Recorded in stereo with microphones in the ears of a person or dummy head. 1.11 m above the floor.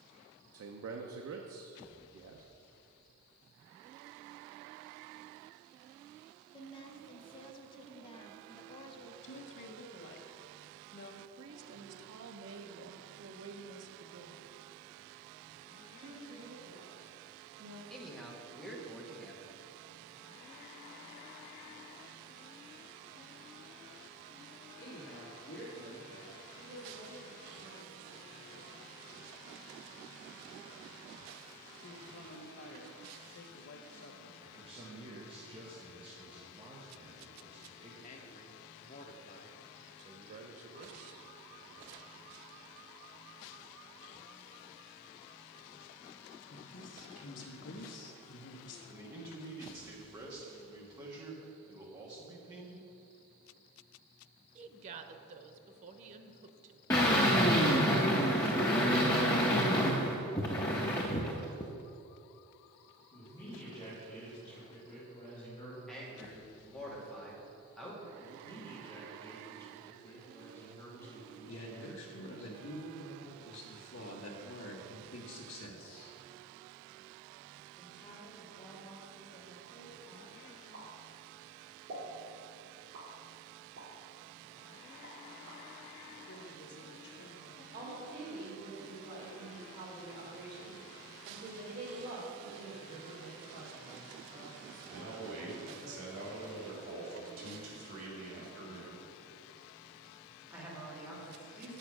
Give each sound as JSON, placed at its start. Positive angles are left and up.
{"t": 0.5, "sound": "a man speaking", "side_deg": -70, "distance_m": 0.7}
{"t": 6.5, "sound": "a woman speaking", "side_deg": 30, "distance_m": 0.9}
{"t": 9.2, "sound": "a woman speaking", "side_deg": 70, "distance_m": 1.4}
{"t": 11.2, "sound": "a woman speaking", "side_deg": -65, "distance_m": 1.0}
{"t": 16.0, "sound": "a woman speaking", "side_deg": -60, "distance_m": 1.8}
{"t": 17.9, "sound": "a man speaking", "side_deg": 5, "distance_m": 1.4}
{"t": 24.8, "sound": "a man speaking", "side_deg": 50, "distance_m": 1.6}
{"t": 26.6, "sound": "a woman speaking", "side_deg": -70, "distance_m": 2.5}
{"t": 31.8, "sound": "a man speaking", "side_deg": 55, "distance_m": 0.6}
{"t": 34.4, "sound": "a man speaking", "side_deg": -25, "distance_m": 1.1}
{"t": 38.0, "sound": "a man speaking", "side_deg": 40, "distance_m": 0.8}
{"t": 40.0, "sound": "a man speaking", "side_deg": -40, "distance_m": 0.8}
{"t": 46.5, "sound": "a woman speaking", "side_deg": 70, "distance_m": 1.2}
{"t": 48.9, "sound": "a man speaking", "side_deg": -20, "distance_m": 1.6}
{"t": 54.5, "sound": "a woman speaking", "side_deg": -35, "distance_m": 0.8}
{"t": 56.9, "sound": "a drill", "side_deg": 15, "distance_m": 0.6}
{"t": 63.1, "sound": "a man speaking", "side_deg": 25, "distance_m": 3.0}
{"t": 65.9, "sound": "a man speaking", "side_deg": 0, "distance_m": 2.5}
{"t": 68.2, "sound": "a man speaking", "side_deg": 15, "distance_m": 2.5}
{"t": 71.5, "sound": "a man speaking", "side_deg": 65, "distance_m": 1.8}
{"t": 77.8, "sound": "a woman speaking", "side_deg": 5, "distance_m": 2.5}
{"t": 80.7, "sound": "a pop", "side_deg": -70, "distance_m": 3.0}
{"t": 86.3, "sound": "a woman speaking", "side_deg": 55, "distance_m": 1.2}
{"t": 87.7, "sound": "a woman speaking", "side_deg": -40, "distance_m": 3.5}
{"t": 92.8, "sound": "a man speaking", "side_deg": -50, "distance_m": 1.9}
{"t": 94.9, "sound": "a man speaking", "side_deg": -70, "distance_m": 3.5}
{"t": 100.5, "sound": "a woman speaking", "side_deg": -10, "distance_m": 3.0}